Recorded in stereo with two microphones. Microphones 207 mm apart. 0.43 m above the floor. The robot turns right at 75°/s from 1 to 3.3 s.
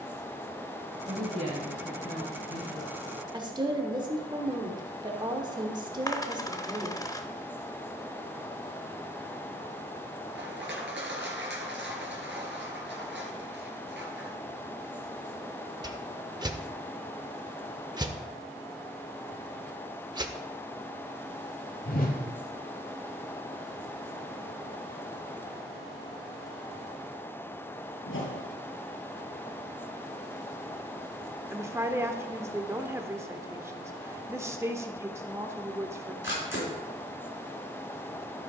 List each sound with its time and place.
1.1 s a woman speaking: 50° right, 4 m; by 3.2 s 110° left, 4 m
3.3 s a woman speaking: 20° right (ahead or behind), 1.1 m
6.1 s a dropped coin: 15° left (ahead or behind), 0.6 m
10.3 s crushing: 65° right (ahead or behind), 1.8 m
15.8 s a whoosh: 20° right (ahead or behind), 0.6 m
21.9 s a whoosh: 45° left (ahead or behind), 1.2 m
28.0 s a whoosh: 85° left, 1.8 m
31.5 s a woman speaking: 15° right (ahead or behind), 0.7 m
36.2 s a camera shutter: 70° left (ahead or behind), 5 m